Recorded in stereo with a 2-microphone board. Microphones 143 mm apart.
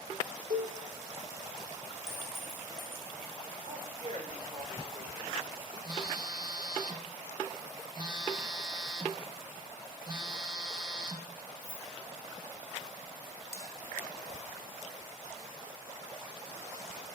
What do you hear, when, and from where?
0.5 s a cowbell: 75° right (ahead or behind), 4.5 m
2.1 s a clink: 5° right (ahead or behind), 1.0 m
3.6 s a man speaking: 55° right (ahead or behind), 1.9 m
5.8 s a phone buzzing: 30° right (ahead or behind), 1.1 m
11.6 s keys jangling: 45° right (ahead or behind), 5 m
13.5 s a clink: 20° left (ahead or behind), 1.6 m